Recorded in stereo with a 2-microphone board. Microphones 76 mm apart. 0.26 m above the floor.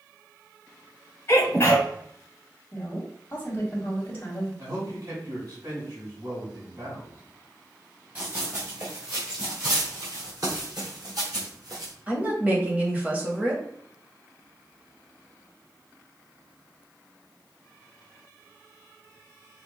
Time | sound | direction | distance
1.3 | a sneeze | 35° left (ahead or behind) | 1.4 m
2.7 | a woman speaking | 25° left (ahead or behind) | 1.8 m
4.6 | a man speaking | 40° right (ahead or behind) | 1.9 m
8.2 | running footsteps | 30° right (ahead or behind) | 2 m
12.1 | a woman speaking | 20° right (ahead or behind) | 1.4 m